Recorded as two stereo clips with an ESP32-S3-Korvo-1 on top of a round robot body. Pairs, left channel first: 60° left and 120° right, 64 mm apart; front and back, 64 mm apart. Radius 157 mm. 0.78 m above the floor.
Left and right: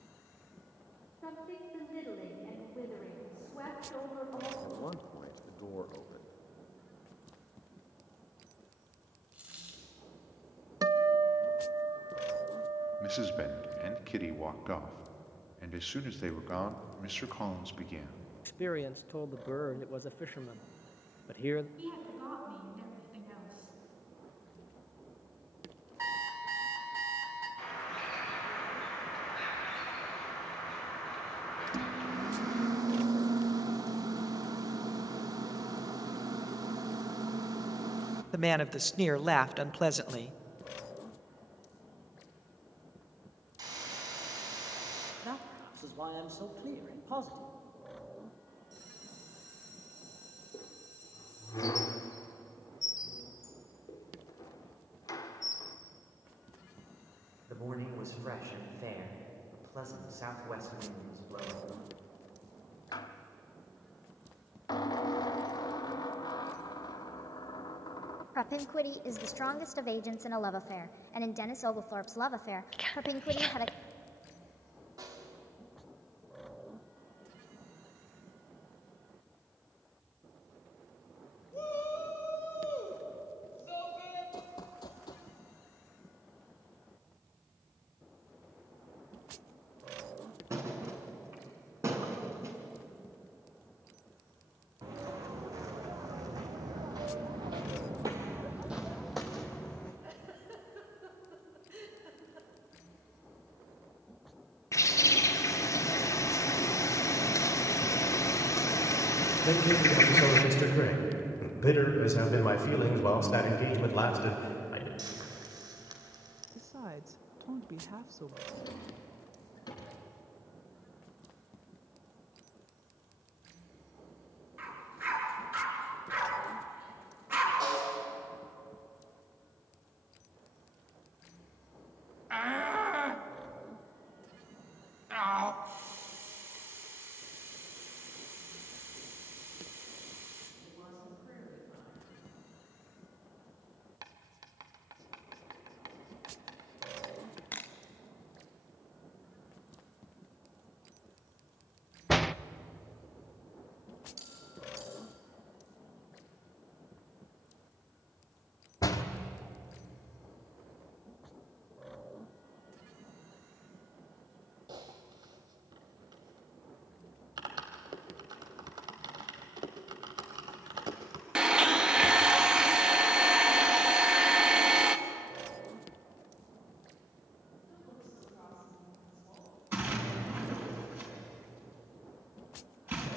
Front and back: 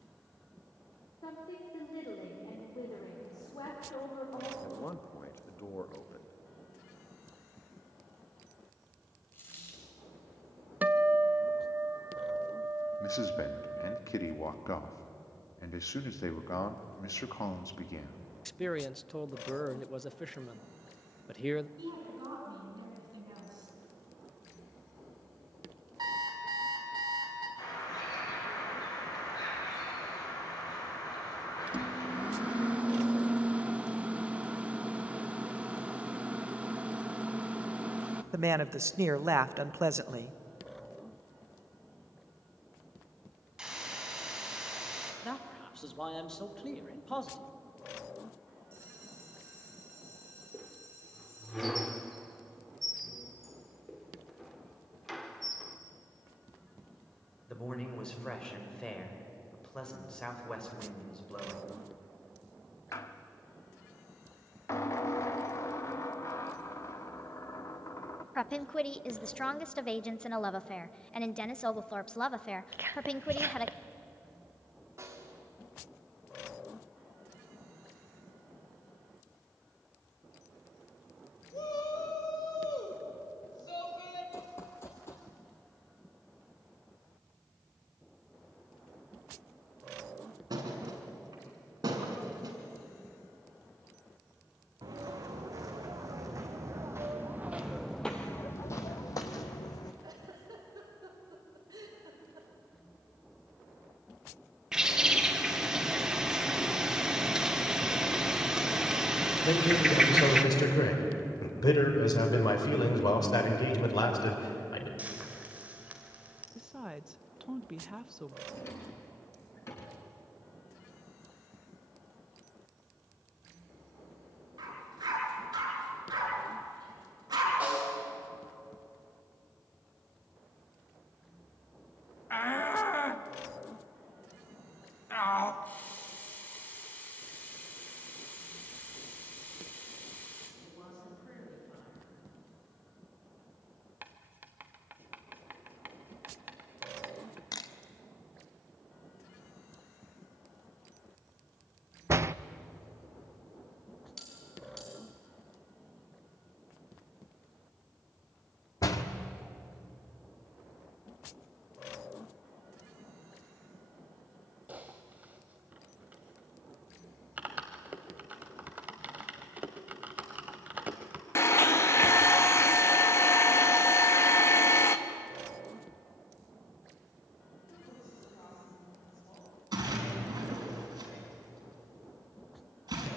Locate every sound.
1.2 s a woman speaking: 5° right, 3 m
4.6 s a man speaking: 50° left, 1.1 m
9.3 s a dropped coin: 50° right, 0.6 m
10.8 s a guitar: 120° right, 1.0 m
13.0 s a man speaking: 30° right, 1.5 m
18.4 s a man speaking: 80° left, 0.5 m
21.8 s a woman speaking: 175° left, 6 m
26.0 s an alarm clock: 170° right, 4.5 m
27.6 s a bird: 20° right, 6 m
31.7 s a microwave: 110° right, 1.1 m
38.3 s a man speaking: 145° left, 0.7 m
43.6 s a hiss: 100° right, 3.5 m
45.2 s a man speaking: 80° right, 2 m
48.7 s a bell: 130° right, 8.5 m
50.5 s a squeak: 90° left, 0.6 m
57.5 s a man speaking: 80° right, 4 m
62.9 s a squeak: 50° left, 0.9 m
68.3 s a woman speaking: 70° left, 0.9 m
72.7 s whispering: 135° left, 1.2 m
75.0 s a snare drum: 140° right, 3 m
81.5 s a shout: 5° left, 5 m
84.3 s running footsteps: 55° left, 1.1 m
90.5 s a thud: 165° right, 3 m
94.8 s footsteps: 160° right, 3 m; by 99.9 s 15° right, 1.9 m
100.0 s a giggle: 175° right, 4 m
104.7 s a bird: 100° left, 1.7 m
109.4 s a man speaking: 15° left, 3.5 m
115.0 s frying: 110° right, 2.5 m
116.5 s a woman speaking: 105° right, 0.7 m
118.5 s a drawer: 50° left, 3 m
124.6 s a dog barking: 175° right, 5.5 m
127.6 s a snare drum: 110° right, 6.5 m
132.3 s a shout: 50° right, 1.6 m
135.6 s a running tap: 65° right, 2.5 m
140.6 s a woman speaking: 75° right, 9.5 m
144.0 s writing: 120° right, 1.6 m
147.5 s a camera shutter: straight ahead, 1.1 m
152.1 s a door slam: 150° left, 0.7 m
154.2 s a bell: 85° right, 5.5 m
158.8 s a door slam: 30° left, 1.6 m
164.7 s typing on a keyboard: 115° right, 0.8 m
171.3 s a blender: 45° right, 1.4 m
177.7 s a woman speaking: 40° right, 7.5 m
179.7 s a splash: 175° right, 5 m